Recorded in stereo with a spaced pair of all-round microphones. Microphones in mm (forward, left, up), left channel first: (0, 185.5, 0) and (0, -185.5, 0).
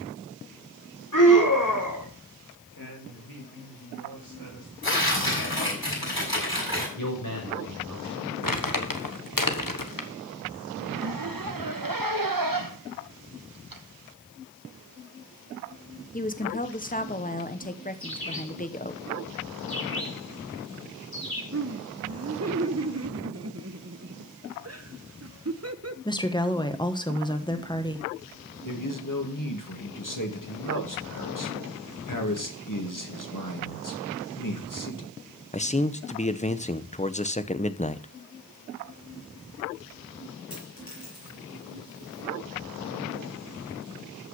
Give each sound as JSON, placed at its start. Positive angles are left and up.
{"t": 1.1, "sound": "a scream", "side_deg": 60, "distance_m": 4.0}
{"t": 2.7, "sound": "a woman speaking", "side_deg": 75, "distance_m": 6.5}
{"t": 4.8, "sound": "tearing paper", "side_deg": 85, "distance_m": 8.0}
{"t": 7.0, "sound": "a man speaking", "side_deg": 60, "distance_m": 7.0}
{"t": 8.4, "sound": "crumpling", "side_deg": 65, "distance_m": 1.3}
{"t": 10.8, "sound": "a zipper", "side_deg": -65, "distance_m": 1.2}
{"t": 16.1, "sound": "a woman speaking", "side_deg": 20, "distance_m": 1.0}
{"t": 18.0, "sound": "a bird", "side_deg": 80, "distance_m": 7.5}
{"t": 21.5, "sound": "laughter", "side_deg": -45, "distance_m": 1.2}
{"t": 26.1, "sound": "a woman speaking", "side_deg": 10, "distance_m": 1.2}
{"t": 28.6, "sound": "a man speaking", "side_deg": 60, "distance_m": 2.5}
{"t": 35.5, "sound": "a man speaking", "side_deg": 20, "distance_m": 0.8}
{"t": 40.5, "sound": "a dropped coin", "side_deg": 75, "distance_m": 5.5}